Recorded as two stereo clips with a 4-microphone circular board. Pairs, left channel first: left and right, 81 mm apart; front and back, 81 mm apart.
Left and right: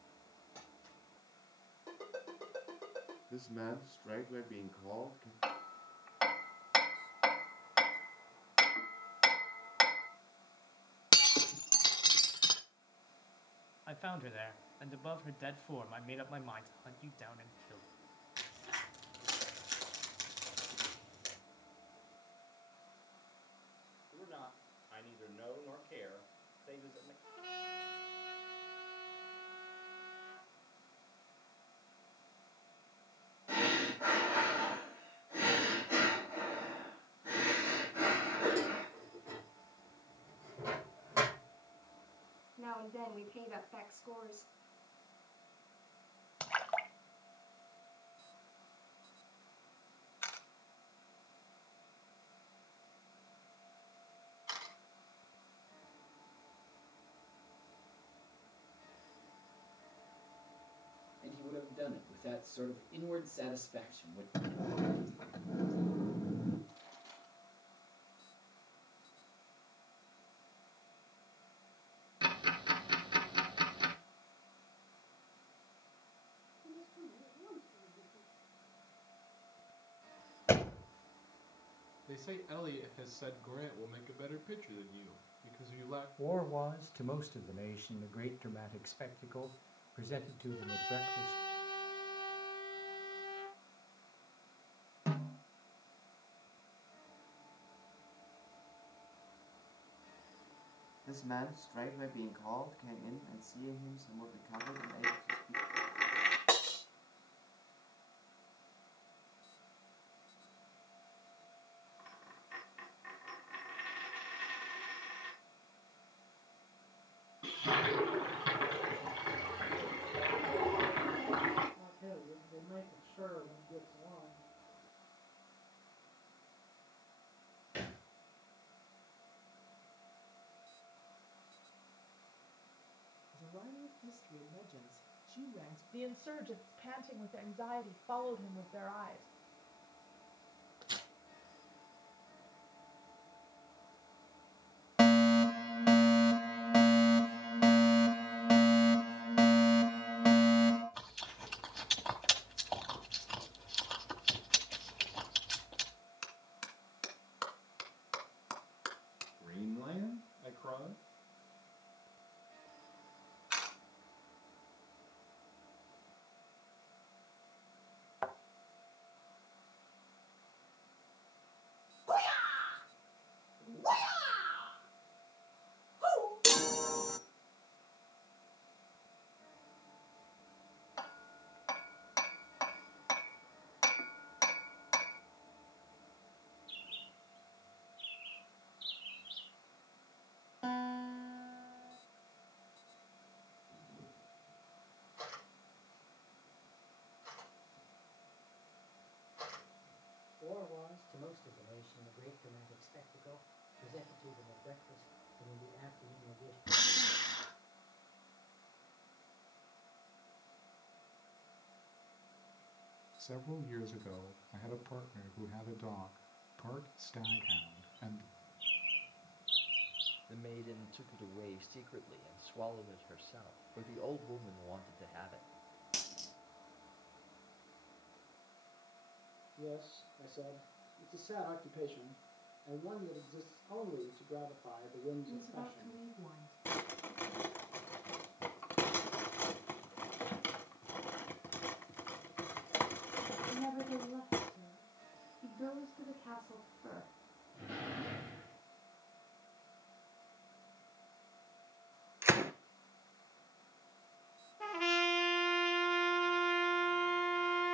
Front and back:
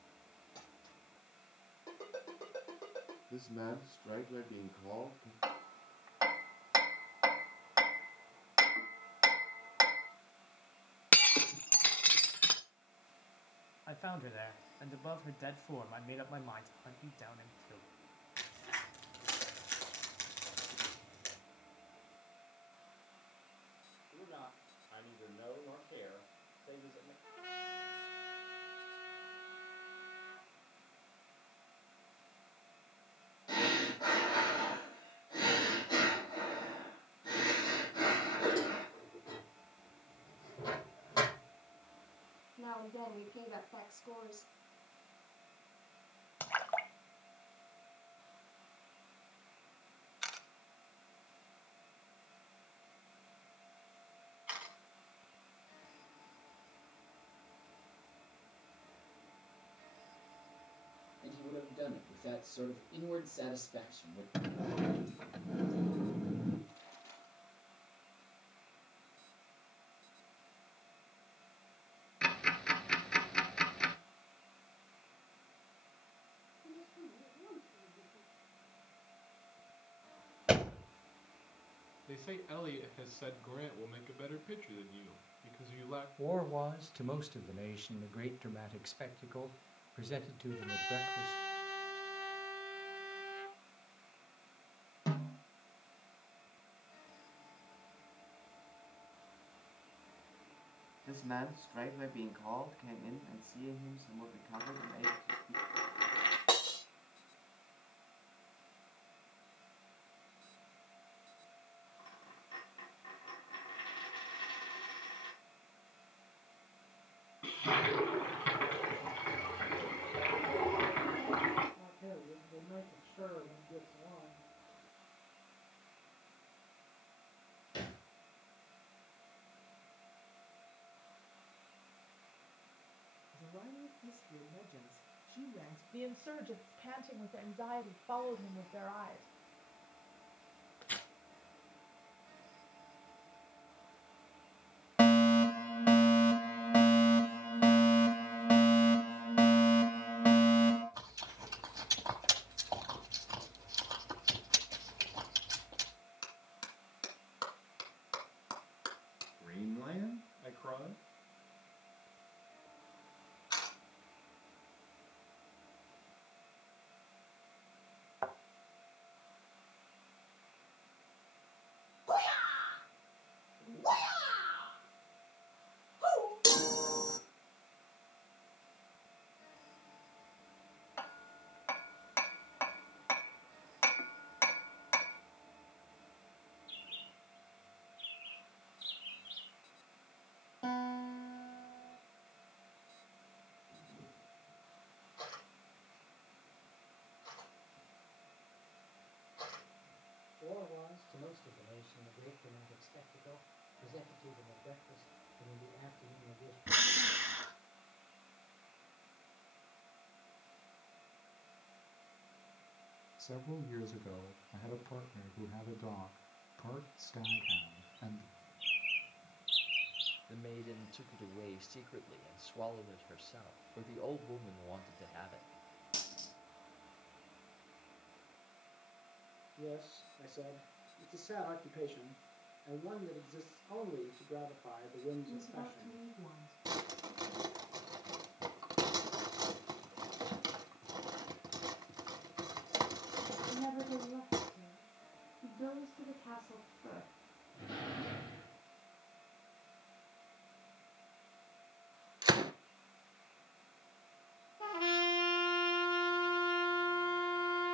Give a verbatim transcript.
This man straightway being called I found her there, and above her dead form I made up my mind to hunt you down and kill you. Or not, I neither know nor care, save as it may... Now and then we pay that back scores. And he would have done it with that sort of inward satisfaction with... They say Elliot has said Grant will make a better pitcher than you, because you lack... War was, to most of the nation, a great dramatic spectacle, presented to them at breakfast. This man, straightway being called, came in, and seeing him somewhat recovered and able to speak... We'll make it sure when it gets warm. A variety of history and legends, Chu ran to... The insurgents, panting with anxiety, followed him with their eyes. Greenland? I cried. War was, to most of the nation, a great dramatic spectacle, presented to them at breakfast, and in the afternoon a gift. Several years ago, I had a partner who had a dog, part staghound, and... The maiden took it away secretly and swallowed it herself, for the old woman wanted to have it. Yes, I said, it's a sad occupation, and one that exists only to gratify the whims of fashion. He was about to leave once. He never goes left, sir. He goes to the castle first.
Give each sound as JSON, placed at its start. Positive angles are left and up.
{"t": 0.6, "sound": "crumpling", "azimuth_deg": -35, "distance_m": 7.5}
{"t": 1.9, "sound": "a ringtone", "azimuth_deg": -45, "distance_m": 8.0}
{"t": 3.3, "sound": "a man speaking", "azimuth_deg": 0, "distance_m": 4.0}
{"t": 5.4, "sound": "hammering", "azimuth_deg": 175, "distance_m": 1.5}
{"t": 11.1, "sound": "breaking glass", "azimuth_deg": 70, "distance_m": 0.8}
{"t": 13.9, "sound": "a man speaking", "azimuth_deg": 20, "distance_m": 1.2}
{"t": 18.4, "sound": "a crack", "azimuth_deg": -55, "distance_m": 4.0}
{"t": 24.1, "sound": "a man speaking", "azimuth_deg": -5, "distance_m": 4.0}
{"t": 27.2, "sound": "a trumpet", "azimuth_deg": -120, "distance_m": 3.0}
{"t": 33.5, "sound": "breathing", "azimuth_deg": -35, "distance_m": 5.5}
{"t": 38.5, "sound": "dishes clattering", "azimuth_deg": -40, "distance_m": 5.5}
{"t": 42.6, "sound": "a woman speaking", "azimuth_deg": -25, "distance_m": 2.5}
{"t": 46.4, "sound": "a splash", "azimuth_deg": 30, "distance_m": 0.7}
{"t": 50.2, "sound": "a camera shutter", "azimuth_deg": 90, "distance_m": 1.0}
{"t": 54.5, "sound": "a camera shutter", "azimuth_deg": -110, "distance_m": 2.5}
{"t": 61.2, "sound": "a man speaking", "azimuth_deg": -30, "distance_m": 5.0}
{"t": 64.3, "sound": "a sliding door", "azimuth_deg": 95, "distance_m": 1.4}
{"t": 66.7, "sound": "a pop", "azimuth_deg": -50, "distance_m": 6.5}
{"t": 72.2, "sound": "ticking", "azimuth_deg": -80, "distance_m": 1.2}
{"t": 76.6, "sound": "a man speaking", "azimuth_deg": -45, "distance_m": 7.5}
{"t": 80.5, "sound": "a door slam", "azimuth_deg": 110, "distance_m": 1.0}
{"t": 82.1, "sound": "a man speaking", "azimuth_deg": -70, "distance_m": 2.5}
{"t": 86.2, "sound": "a man speaking", "azimuth_deg": 100, "distance_m": 1.2}
{"t": 90.5, "sound": "a trumpet", "azimuth_deg": 100, "distance_m": 1.8}
{"t": 95.1, "sound": "a snare drum", "azimuth_deg": -40, "distance_m": 3.0}
{"t": 101.1, "sound": "a man speaking", "azimuth_deg": 120, "distance_m": 2.0}
{"t": 104.5, "sound": "a dropped coin", "azimuth_deg": 5, "distance_m": 1.4}
{"t": 106.5, "sound": "breaking glass", "azimuth_deg": 15, "distance_m": 2.5}
{"t": 112.0, "sound": "a dropped coin", "azimuth_deg": -15, "distance_m": 4.5}
{"t": 117.4, "sound": "a toilet flushing", "azimuth_deg": -65, "distance_m": 5.5}
{"t": 121.8, "sound": "a man speaking", "azimuth_deg": -40, "distance_m": 4.0}
{"t": 127.7, "sound": "a thud", "azimuth_deg": -25, "distance_m": 6.0}
{"t": 133.3, "sound": "a woman speaking", "azimuth_deg": -65, "distance_m": 3.5}
{"t": 135.9, "sound": "a woman speaking", "azimuth_deg": -130, "distance_m": 1.2}
{"t": 140.8, "sound": "tearing paper", "azimuth_deg": -70, "distance_m": 0.8}
{"t": 145.0, "sound": "a fire alarm", "azimuth_deg": 20, "distance_m": 2.5}
{"t": 150.9, "sound": "chewing", "azimuth_deg": 180, "distance_m": 1.3}
{"t": 156.2, "sound": "a clap", "azimuth_deg": 10, "distance_m": 2.0}
{"t": 159.4, "sound": "a man speaking", "azimuth_deg": -85, "distance_m": 3.5}
{"t": 163.5, "sound": "a camera shutter", "azimuth_deg": -15, "distance_m": 3.0}
{"t": 168.2, "sound": "a thud", "azimuth_deg": -170, "distance_m": 0.7}
{"t": 172.1, "sound": "a shout", "azimuth_deg": -35, "distance_m": 8.0}
{"t": 176.4, "sound": "a chime", "azimuth_deg": 5, "distance_m": 0.6}
{"t": 181.0, "sound": "hammering", "azimuth_deg": 55, "distance_m": 0.7}
{"t": 186.7, "sound": "a bird", "azimuth_deg": -110, "distance_m": 2.5}
{"t": 190.6, "sound": "a guitar", "azimuth_deg": -10, "distance_m": 3.5}
{"t": 193.7, "sound": "a camera shutter", "azimuth_deg": -35, "distance_m": 8.0}
{"t": 200.4, "sound": "a man speaking", "azimuth_deg": -20, "distance_m": 7.5}
{"t": 206.7, "sound": "a drill", "azimuth_deg": 115, "distance_m": 1.8}
{"t": 213.2, "sound": "a man speaking", "azimuth_deg": 10, "distance_m": 1.7}
{"t": 217.2, "sound": "a bird", "azimuth_deg": -90, "distance_m": 0.8}
{"t": 220.3, "sound": "a man speaking", "azimuth_deg": -75, "distance_m": 0.9}
{"t": 225.9, "sound": "a dropped coin", "azimuth_deg": 0, "distance_m": 1.9}
{"t": 229.6, "sound": "a man speaking", "azimuth_deg": -95, "distance_m": 3.5}
{"t": 235.3, "sound": "a woman speaking", "azimuth_deg": -30, "distance_m": 2.0}
{"t": 236.7, "sound": "a drawer", "azimuth_deg": 150, "distance_m": 0.5}
{"t": 243.5, "sound": "a woman speaking", "azimuth_deg": -25, "distance_m": 2.5}
{"t": 247.5, "sound": "a door slam", "azimuth_deg": -35, "distance_m": 6.0}
{"t": 252.2, "sound": "a gunshot", "azimuth_deg": -150, "distance_m": 0.7}
{"t": 254.6, "sound": "a trumpet", "azimuth_deg": 5, "distance_m": 1.9}